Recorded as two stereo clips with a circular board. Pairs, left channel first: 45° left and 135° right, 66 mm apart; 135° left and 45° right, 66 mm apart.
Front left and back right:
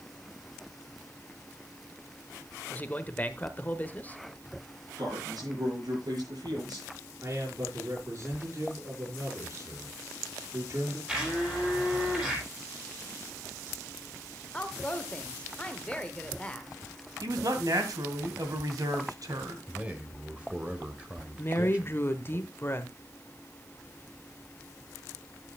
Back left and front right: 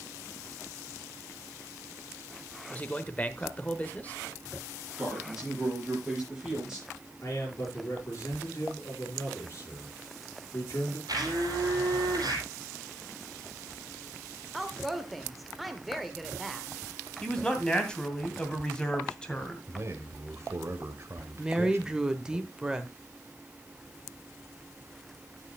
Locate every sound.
2.7 s a man speaking: 85° left, 1.1 m
5.0 s a man speaking: 125° right, 7.5 m
7.2 s a man speaking: 175° right, 7 m
11.1 s a blender: 65° right, 6 m
14.5 s a woman speaking: 45° left, 1.4 m
17.2 s a man speaking: 150° right, 2.5 m
19.7 s a man speaking: 70° right, 1.6 m
21.4 s a woman speaking: 25° left, 1.1 m